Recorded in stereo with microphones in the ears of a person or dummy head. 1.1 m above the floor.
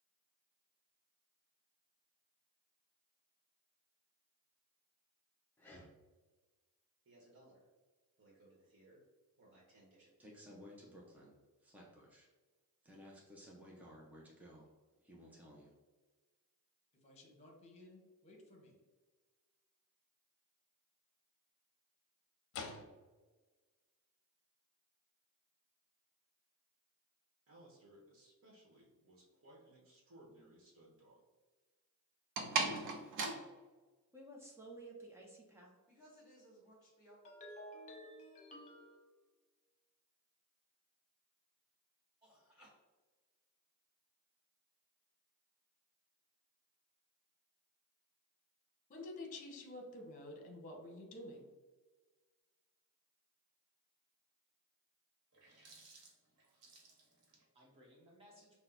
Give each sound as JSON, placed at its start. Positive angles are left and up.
{"t": 5.6, "sound": "breathing", "side_deg": 15, "distance_m": 0.5}
{"t": 7.0, "sound": "a man speaking", "side_deg": -50, "distance_m": 1.0}
{"t": 10.2, "sound": "a man speaking", "side_deg": -5, "distance_m": 0.5}
{"t": 16.9, "sound": "a man speaking", "side_deg": 30, "distance_m": 0.8}
{"t": 22.5, "sound": "a door slam", "side_deg": 60, "distance_m": 0.6}
{"t": 27.5, "sound": "a man speaking", "side_deg": -60, "distance_m": 1.0}
{"t": 32.4, "sound": "a door slam", "side_deg": -55, "distance_m": 0.6}
{"t": 34.1, "sound": "a woman speaking", "side_deg": -5, "distance_m": 0.5}
{"t": 35.9, "sound": "a woman speaking", "side_deg": -10, "distance_m": 1.3}
{"t": 37.2, "sound": "a ringtone", "side_deg": 30, "distance_m": 0.7}
{"t": 42.2, "sound": "a man speaking", "side_deg": -15, "distance_m": 1.7}
{"t": 48.9, "sound": "a woman speaking", "side_deg": 35, "distance_m": 0.8}
{"t": 55.3, "sound": "a running tap", "side_deg": -80, "distance_m": 1.1}
{"t": 57.5, "sound": "a man speaking", "side_deg": -25, "distance_m": 1.0}